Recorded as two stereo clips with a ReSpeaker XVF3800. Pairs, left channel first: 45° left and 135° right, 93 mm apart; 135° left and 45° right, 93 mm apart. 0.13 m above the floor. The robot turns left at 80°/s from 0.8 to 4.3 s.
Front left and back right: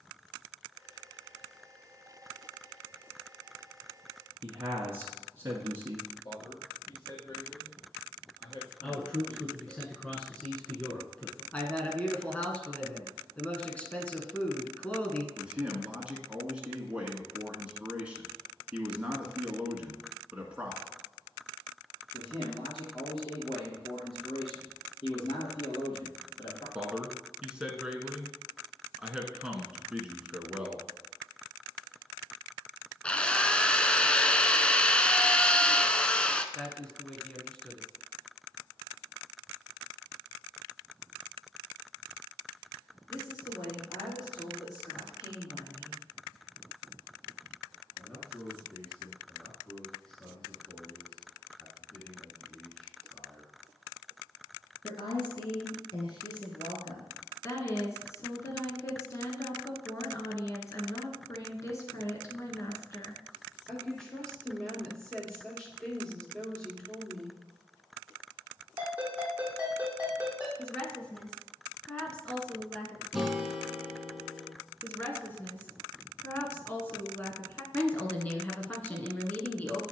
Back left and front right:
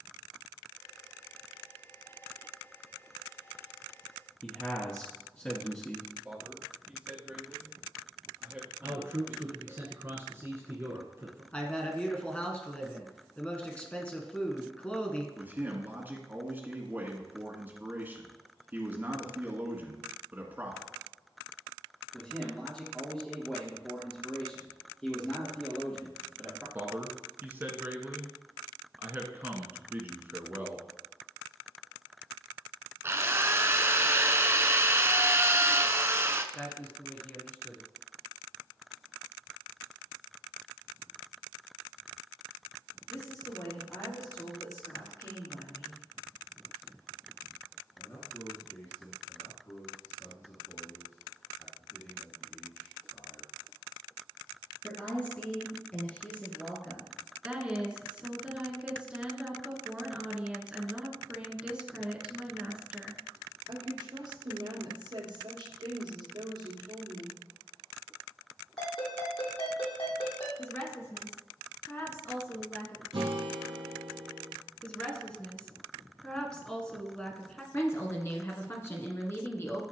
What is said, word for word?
He has, said Lucy. Father, he said gravely, I have our troops were to be sent across the seas to Europe. I've had a beautiful house to live in, the most expensive food, clothing. With him, logic always gave way before inspiration. He was not a theologian, but a prophet. With him, logic always gave way before inspiration. He was not a theologian, but a prophet. Father, he said gravely, I have come to bid you farewell. That is the way he understood it. This is the way I was told that Scott came by me. Enough rose Jason, enough rose sons of boys, at the bidding of the aged sire. Your eyes gave an effusive welcome. That is, so that I could stand up before an audience and not bring discredit to my master. I could trust the man that said such things as those you told me. His restlessness, perhaps also lack of his restlessness, perhaps also lack of friends old and new have a function in relieving the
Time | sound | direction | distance
4.4 | a man speaking | 165° right | 1.3 m
6.2 | a man speaking | 35° left | 2.5 m
8.8 | a man speaking | 25° right | 1.4 m
11.5 | a man speaking | 85° left | 1.3 m
15.4 | a man speaking | 75° right | 1.6 m
22.1 | a man speaking | 55° left | 2.5 m
26.8 | a man speaking | 70° right | 1.2 m
33.0 | a drill | 20° right | 0.5 m
36.5 | a man speaking | 105° left | 1.1 m
43.1 | a woman speaking | 95° left | 3.5 m
48.0 | a man speaking | 125° left | 1.8 m
54.8 | a woman speaking | 65° left | 1.8 m
57.4 | a woman speaking | 25° left | 1.5 m
63.7 | a woman speaking | 35° right | 3 m
68.8 | a ringtone | 150° left | 3 m
70.6 | a woman speaking | 110° left | 1.6 m
73.1 | a guitar | 45° right | 1.6 m
74.8 | a woman speaking | 70° left | 1.3 m
77.7 | a woman speaking | 100° left | 1.2 m